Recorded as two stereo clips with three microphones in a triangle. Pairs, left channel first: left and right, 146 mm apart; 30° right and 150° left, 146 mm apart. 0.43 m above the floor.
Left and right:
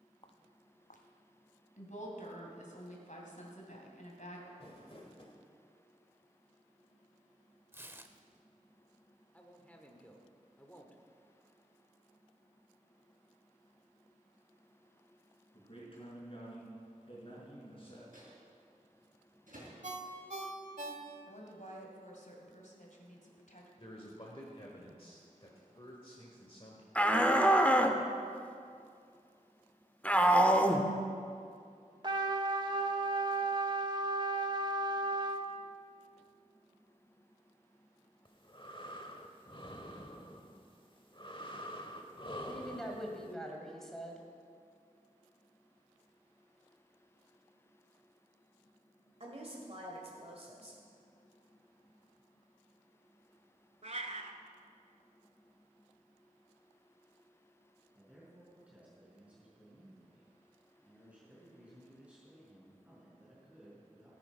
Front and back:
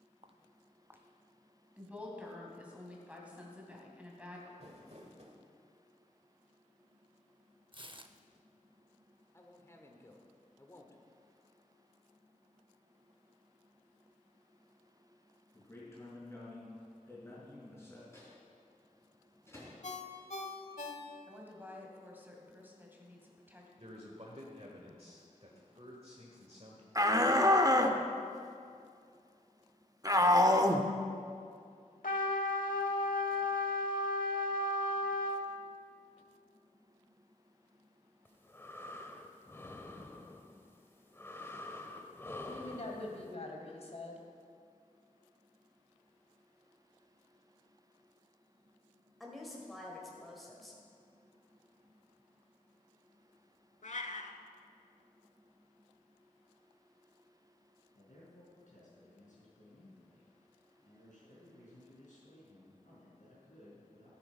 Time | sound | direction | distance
0.2 | footsteps | 125° left | 0.7 m
1.8 | a woman speaking | 70° left | 2.5 m
4.6 | crumpling | 125° left | 1.7 m
7.7 | tearing paper | 160° right | 0.6 m
9.3 | a man speaking | 20° left | 1.3 m
15.5 | a man speaking | 40° left | 4.5 m
18.1 | a microwave | 105° right | 4.5 m
19.8 | a ringtone | 60° right | 1.1 m
21.3 | a woman speaking | 75° left | 2 m
23.8 | a man speaking | 125° left | 1.5 m
26.9 | a shout | 155° left | 0.9 m
32.0 | a trumpet | 35° right | 0.8 m
38.2 | breathing | 40° left | 0.9 m
42.5 | a woman speaking | straight ahead | 2 m
49.2 | a woman speaking | 120° right | 1.9 m
53.8 | a cat meowing | 55° right | 0.9 m
58.0 | a man speaking | 10° right | 5 m